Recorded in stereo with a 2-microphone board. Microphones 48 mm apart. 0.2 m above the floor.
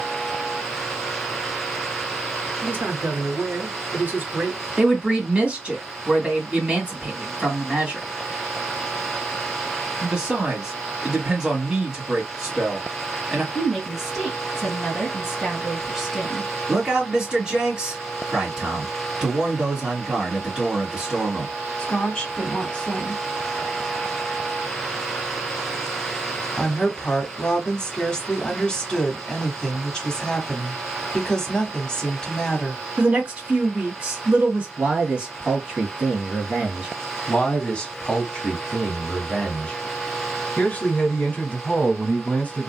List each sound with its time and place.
2.6 s a man speaking: 35° right (ahead or behind), 1.7 m
4.8 s a woman speaking: 25° right (ahead or behind), 1.6 m
10.0 s a man speaking: 20° right (ahead or behind), 1.1 m
13.6 s a woman speaking: 5° right (ahead or behind), 1.5 m
16.7 s a man speaking: 20° right (ahead or behind), 1.4 m
21.8 s a woman speaking: 15° left (ahead or behind), 1.6 m
26.6 s a woman speaking: 20° left (ahead or behind), 1.0 m
33.0 s a woman speaking: 25° right (ahead or behind), 1.8 m
34.8 s a man speaking: 20° right (ahead or behind), 1.6 m
37.3 s a man speaking: 25° left (ahead or behind), 1.4 m
40.6 s a man speaking: 30° left (ahead or behind), 1.4 m